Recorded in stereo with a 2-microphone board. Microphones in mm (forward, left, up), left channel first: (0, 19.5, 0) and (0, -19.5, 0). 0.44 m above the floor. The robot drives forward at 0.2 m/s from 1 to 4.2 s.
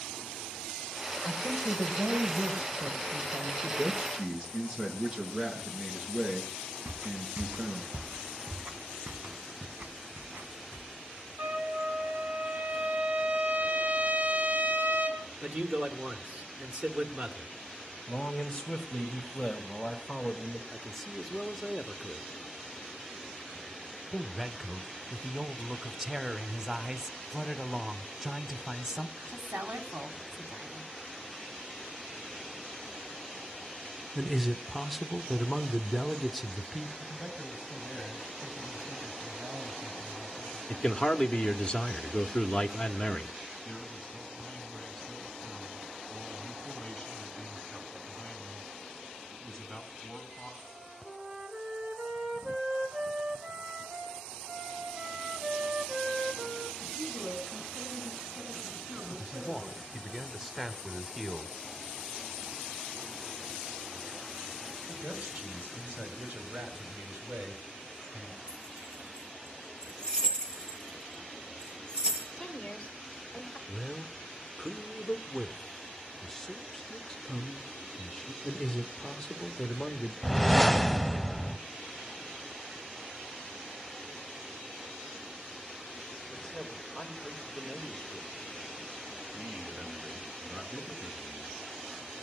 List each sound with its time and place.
1.2 s a woman speaking: 65° right (ahead or behind), 1.9 m; by 3.5 s 60° right (ahead or behind), 2.0 m
3.6 s a man speaking: 25° right (ahead or behind), 5.5 m
6.8 s footsteps: 60° right (ahead or behind), 2 m; by 11.0 s 70° right (ahead or behind), 4.5 m
11.4 s a trumpet: 65° right (ahead or behind), 3.5 m
15.4 s a man speaking: 40° right (ahead or behind), 1.8 m
18.1 s a man speaking: 10° left (ahead or behind), 1.7 m
20.7 s a man speaking: 5° left (ahead or behind), 0.7 m
24.1 s a man speaking: 15° right (ahead or behind), 0.9 m
29.2 s a woman speaking: 75° right (ahead or behind), 2.5 m
34.1 s a man speaking: 5° right (ahead or behind), 1.1 m
37.0 s a man speaking: 55° right (ahead or behind), 2.5 m
40.7 s a man speaking: 25° left (ahead or behind), 0.8 m
43.6 s a man speaking: 10° left (ahead or behind), 3.5 m
50.6 s a flute: 35° right (ahead or behind), 2.5 m
56.8 s a woman speaking: 70° right (ahead or behind), 4 m
59.2 s a man speaking: 15° right (ahead or behind), 1.0 m
64.9 s a man speaking: 65° right (ahead or behind), 3 m
68.5 s keys jangling: 25° right (ahead or behind), 6.5 m
72.4 s a woman speaking: 35° left (ahead or behind), 1.6 m
73.7 s a man speaking: 15° left (ahead or behind), 0.7 m
78.4 s a man speaking: 10° left (ahead or behind), 1.1 m
80.2 s a whoosh: centre (ahead or behind), 0.6 m
86.3 s a man speaking: 25° left (ahead or behind), 2 m
89.3 s a man speaking: 45° right (ahead or behind), 5.5 m